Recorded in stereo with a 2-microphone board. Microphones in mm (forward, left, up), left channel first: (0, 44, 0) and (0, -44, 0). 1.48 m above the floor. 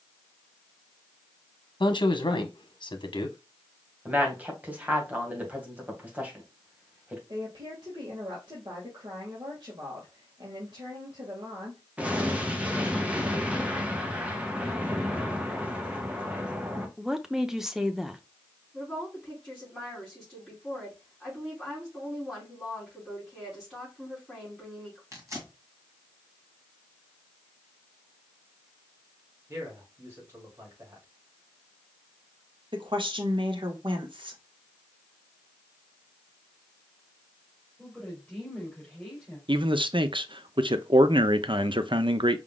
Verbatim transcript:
"Sancho is right," said the duke. The man kept his hat on in the presence of a procession. It... They appeared to be interrupted by the crying of Archibald, and then turning to the lawn... What made you say that? Of all the picture's admirers who stood before it, I believe I was the only one who longed for Boadicea to stalk from her frame, bringing me... Vera used it to look like that. The question made her wince. Who but a demon could hate him? Even the snakes, which at ordinary times are found in great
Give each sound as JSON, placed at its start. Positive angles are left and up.
{"t": 1.8, "sound": "a man speaking", "side_deg": 65, "distance_m": 1.1}
{"t": 4.0, "sound": "a woman speaking", "side_deg": -20, "distance_m": 2.0}
{"t": 7.3, "sound": "a woman speaking", "side_deg": -55, "distance_m": 1.9}
{"t": 12.0, "sound": "an explosion", "side_deg": -15, "distance_m": 1.2}
{"t": 17.0, "sound": "a woman speaking", "side_deg": -5, "distance_m": 0.7}
{"t": 18.7, "sound": "a woman speaking", "side_deg": -5, "distance_m": 3.5}
{"t": 25.1, "sound": "tearing paper", "side_deg": -35, "distance_m": 1.9}
{"t": 29.5, "sound": "a man speaking", "side_deg": -30, "distance_m": 3.0}
{"t": 32.7, "sound": "a woman speaking", "side_deg": -70, "distance_m": 1.4}
{"t": 37.8, "sound": "a woman speaking", "side_deg": 5, "distance_m": 3.0}
{"t": 39.5, "sound": "a man speaking", "side_deg": -70, "distance_m": 0.6}